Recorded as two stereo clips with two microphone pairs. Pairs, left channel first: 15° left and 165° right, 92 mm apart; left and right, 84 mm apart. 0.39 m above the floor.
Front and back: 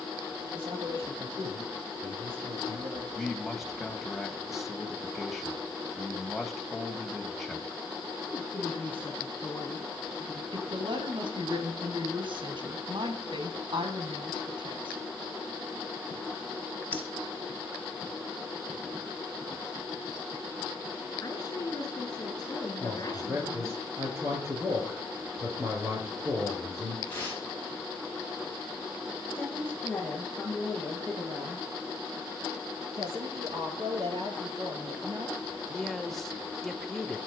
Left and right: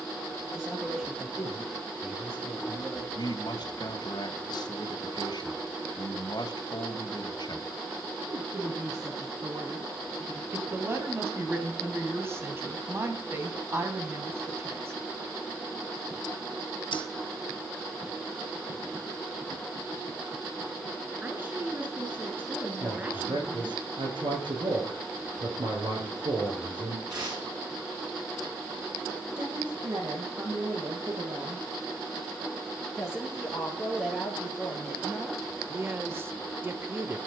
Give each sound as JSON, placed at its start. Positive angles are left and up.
{"t": 0.5, "sound": "a man speaking", "azimuth_deg": 180, "distance_m": 7.5}
{"t": 3.1, "sound": "a man speaking", "azimuth_deg": 110, "distance_m": 2.5}
{"t": 8.3, "sound": "a woman speaking", "azimuth_deg": -55, "distance_m": 3.5}
{"t": 10.5, "sound": "a woman speaking", "azimuth_deg": -150, "distance_m": 3.5}
{"t": 16.9, "sound": "breathing", "azimuth_deg": 90, "distance_m": 2.5}
{"t": 21.2, "sound": "a woman speaking", "azimuth_deg": -25, "distance_m": 6.0}
{"t": 22.8, "sound": "a man speaking", "azimuth_deg": -100, "distance_m": 7.0}
{"t": 27.1, "sound": "tearing paper", "azimuth_deg": -50, "distance_m": 8.5}
{"t": 29.4, "sound": "a woman speaking", "azimuth_deg": -60, "distance_m": 9.5}
{"t": 33.0, "sound": "a woman speaking", "azimuth_deg": -175, "distance_m": 8.5}
{"t": 35.7, "sound": "a man speaking", "azimuth_deg": -65, "distance_m": 1.3}